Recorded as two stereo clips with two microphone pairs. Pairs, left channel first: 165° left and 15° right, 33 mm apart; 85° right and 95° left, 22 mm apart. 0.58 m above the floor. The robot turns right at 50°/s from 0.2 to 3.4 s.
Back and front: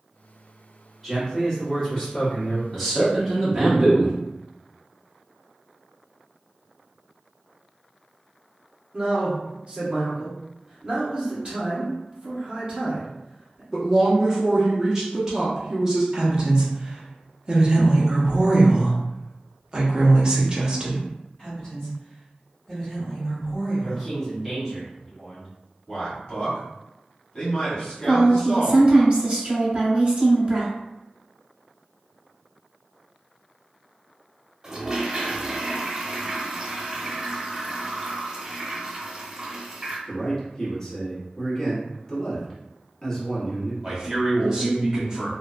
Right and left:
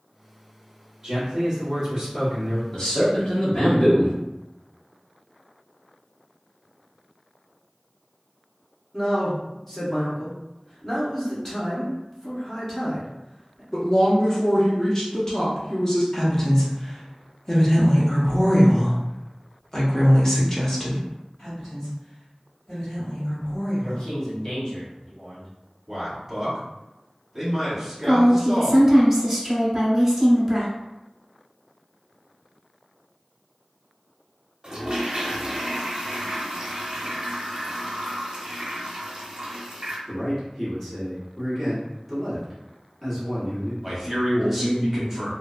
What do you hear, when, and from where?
1.0 s a man speaking: 95° left, 1.2 m; by 2.6 s 175° left, 1.2 m
2.7 s a man speaking: 130° right, 0.8 m; by 4.2 s 95° right, 0.8 m
8.9 s a man speaking: 30° right, 1.2 m
13.7 s a woman speaking: 85° right, 0.6 m
16.1 s a woman speaking: 50° right, 0.6 m
21.4 s a woman speaking: 125° right, 2.0 m
23.8 s a man speaking: 100° right, 1.2 m
25.9 s a man speaking: 155° left, 1.4 m
28.0 s a woman speaking: 10° left, 0.8 m
34.6 s a toilet flushing: 45° left, 0.6 m
40.1 s a man speaking: 145° right, 1.0 m
43.8 s a man speaking: 30° left, 0.9 m